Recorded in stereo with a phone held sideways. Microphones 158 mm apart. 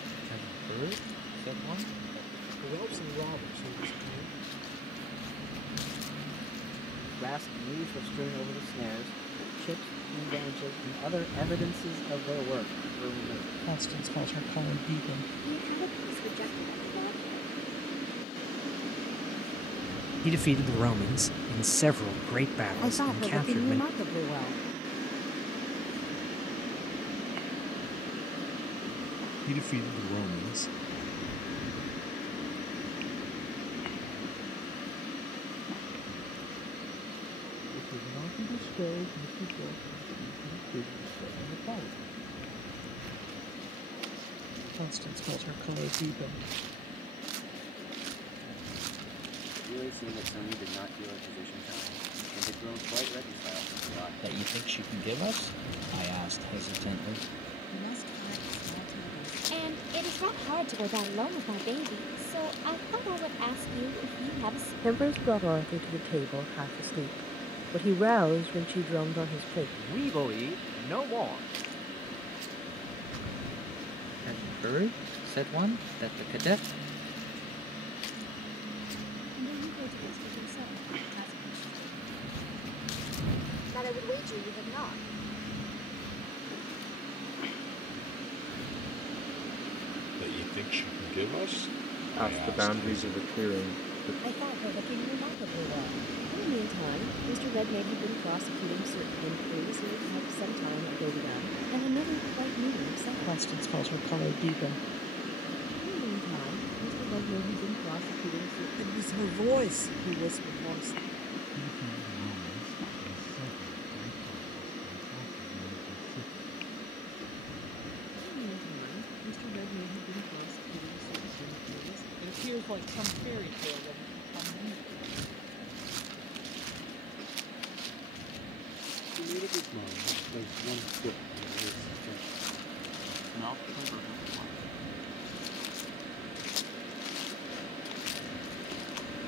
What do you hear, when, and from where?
0.3 s a man speaking: 60° right (ahead or behind); by 2.5 s 40° right (ahead or behind)
2.6 s a man speaking: 60° right (ahead or behind)
7.2 s a man speaking: centre (ahead or behind)
13.6 s a woman speaking: 65° left (ahead or behind)
15.5 s a woman speaking: 80° left
20.2 s a man speaking: centre (ahead or behind)
22.8 s a woman speaking: 20° left (ahead or behind)
29.5 s a man speaking: 55° left (ahead or behind)
37.7 s a man speaking: 30° left (ahead or behind)
44.7 s a woman speaking: 75° right (ahead or behind)
49.6 s a man speaking: 15° left (ahead or behind)
54.2 s a man speaking: 45° right (ahead or behind)
57.7 s a woman speaking: 70° left (ahead or behind)
59.5 s a woman speaking: 40° right (ahead or behind)
64.8 s a woman speaking: 10° right (ahead or behind)
69.8 s a man speaking: 5° right (ahead or behind)
74.3 s a man speaking: 85° right
79.4 s a woman speaking: 80° right
83.7 s a woman speaking: 20° left (ahead or behind)
90.2 s a man speaking: 50° right (ahead or behind)
92.2 s a man speaking: 10° right (ahead or behind)
94.2 s a woman speaking: 45° right (ahead or behind)
96.3 s a woman speaking: 50° right (ahead or behind)
103.2 s a woman speaking: 40° left (ahead or behind)
105.8 s a woman speaking: 20° left (ahead or behind)
108.8 s a woman speaking: 60° right (ahead or behind)
111.5 s a man speaking: 5° left (ahead or behind)
118.2 s a woman speaking: 70° left (ahead or behind)
122.2 s a woman speaking: 40° right (ahead or behind)
129.2 s a man speaking: 70° left (ahead or behind)
133.2 s a man speaking: 30° right (ahead or behind)